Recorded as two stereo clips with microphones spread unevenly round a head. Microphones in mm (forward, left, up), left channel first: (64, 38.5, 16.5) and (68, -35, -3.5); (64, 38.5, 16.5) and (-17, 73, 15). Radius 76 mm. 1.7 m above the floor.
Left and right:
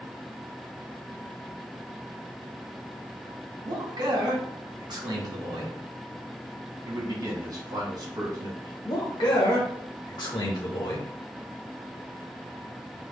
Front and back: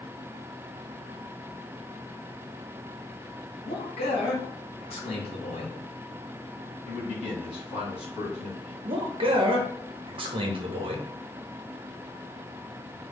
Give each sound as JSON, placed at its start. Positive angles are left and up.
{"t": 3.6, "sound": "a man speaking", "azimuth_deg": -55, "distance_m": 1.4}
{"t": 6.8, "sound": "a man speaking", "azimuth_deg": -45, "distance_m": 1.8}
{"t": 8.8, "sound": "a man speaking", "azimuth_deg": 135, "distance_m": 0.6}